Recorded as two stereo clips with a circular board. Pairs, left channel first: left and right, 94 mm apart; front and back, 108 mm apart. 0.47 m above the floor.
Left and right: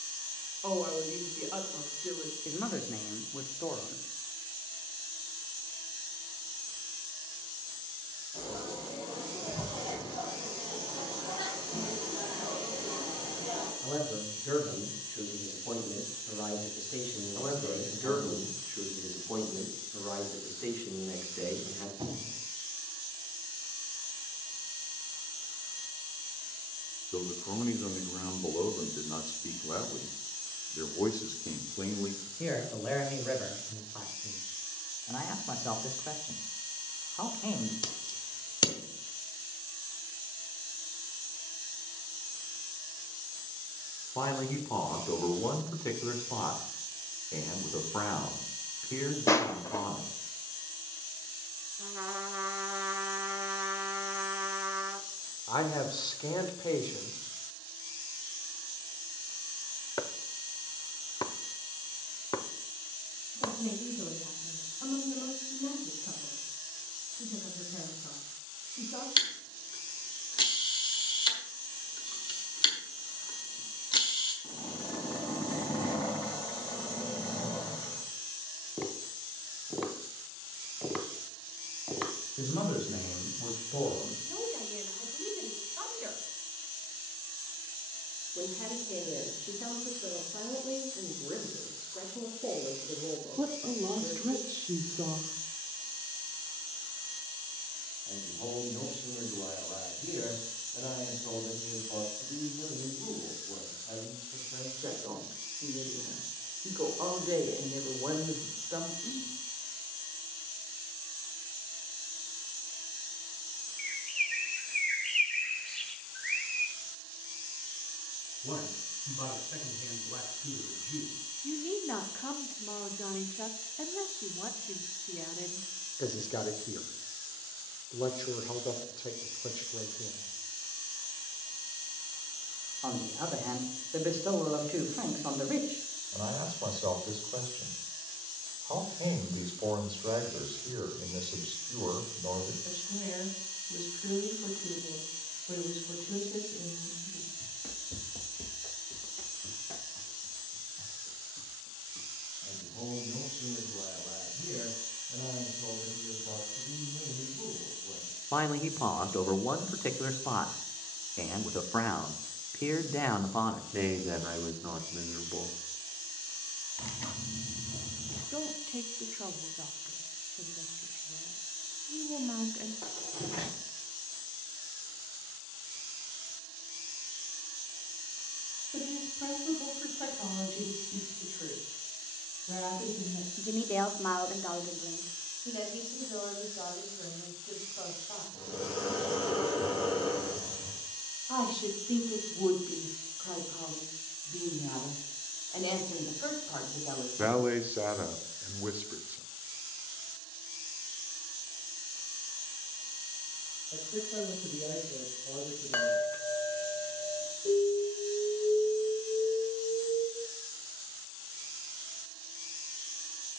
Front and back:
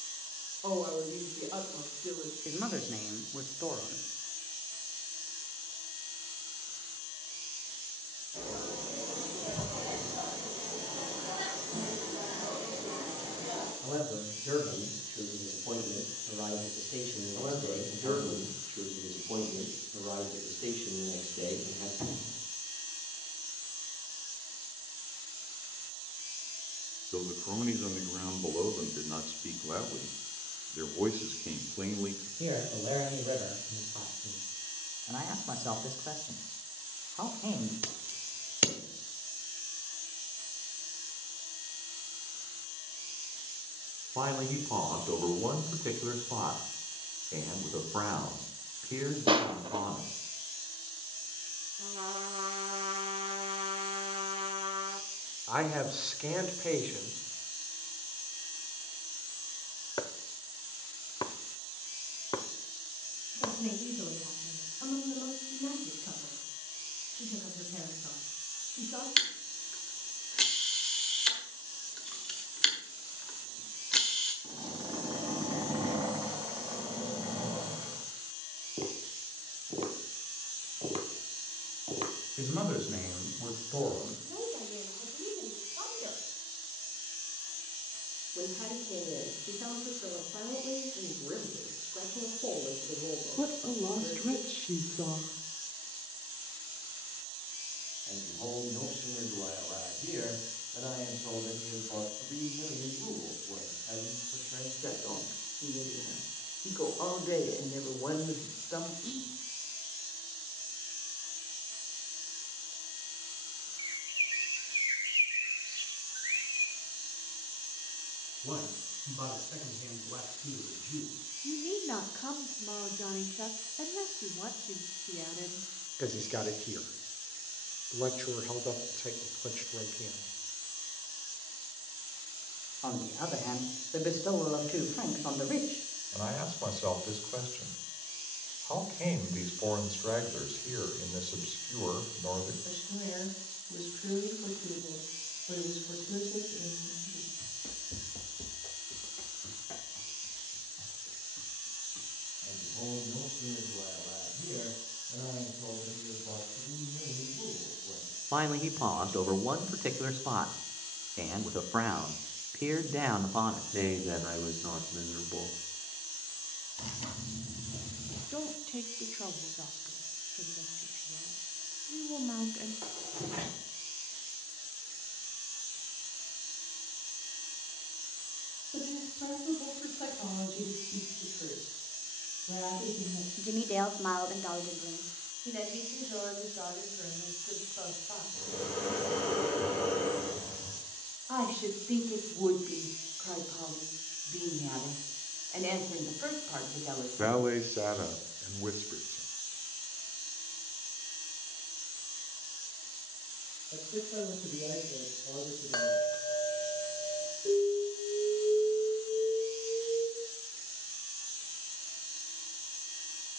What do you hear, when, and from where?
0.6 s a woman speaking: 160° right, 1.6 m
2.5 s a man speaking: 95° left, 0.8 m
8.3 s frying: 125° left, 4 m
13.8 s a man speaking: 135° left, 3.5 m
17.4 s a man speaking: 155° left, 3.5 m
22.0 s a squeak: 110° right, 1.4 m
27.1 s a man speaking: 115° left, 0.9 m
32.4 s a man speaking: 175° left, 1.6 m
35.1 s a man speaking: 145° left, 1.1 m
37.8 s scissors: 110° left, 1.0 m
44.1 s a man speaking: 130° left, 1.7 m
49.3 s crushing: 145° left, 0.7 m
51.8 s a trumpet: 155° right, 0.9 m
55.5 s a man speaking: 95° left, 1.2 m
60.0 s chopping: 45° left, 0.6 m
63.4 s a woman speaking: 90° left, 3 m
69.2 s a camera shutter: 80° left, 1.6 m
74.4 s a zipper: 125° left, 4.5 m
78.8 s tapping: straight behind, 1.0 m
82.4 s a man speaking: 95° left, 1.9 m
84.3 s a woman speaking: 170° right, 1.9 m
88.3 s a woman speaking: 115° left, 4.5 m
93.4 s a woman speaking: 75° right, 0.8 m
98.1 s a man speaking: 85° left, 3.5 m
104.8 s a woman speaking: 55° right, 1.6 m
109.0 s whispering: 95° left, 1.1 m
113.8 s a bird: 175° left, 0.7 m
118.4 s a man speaking: 115° left, 5.5 m
121.4 s a woman speaking: 40° left, 0.8 m
126.0 s a man speaking: 85° left, 1.1 m
132.8 s a man speaking: 50° right, 1.5 m
136.1 s a man speaking: 95° right, 1.7 m
142.6 s a woman speaking: 45° left, 3 m
147.4 s running footsteps: 20° left, 1.4 m; by 152.2 s 85° left, 3 m
152.4 s a man speaking: 135° left, 4.5 m
158.3 s a man speaking: 125° left, 0.7 m
163.7 s a man speaking: 130° right, 1.1 m
166.8 s tearing paper: 30° left, 2.5 m
168.3 s a woman speaking: 70° right, 0.7 m
172.8 s writing: 110° left, 4.5 m
178.7 s a woman speaking: 35° left, 2.0 m
183.4 s a woman speaking: 55° left, 0.7 m
185.4 s a woman speaking: 95° left, 2.5 m
188.3 s breathing: 75° left, 1.9 m
191.3 s a woman speaking: 110° left, 2 m
197.2 s a man speaking: 135° right, 0.8 m
203.7 s a man speaking: 135° left, 2.5 m
205.7 s a chime: 30° left, 0.8 m
207.4 s an alarm: 95° left, 4 m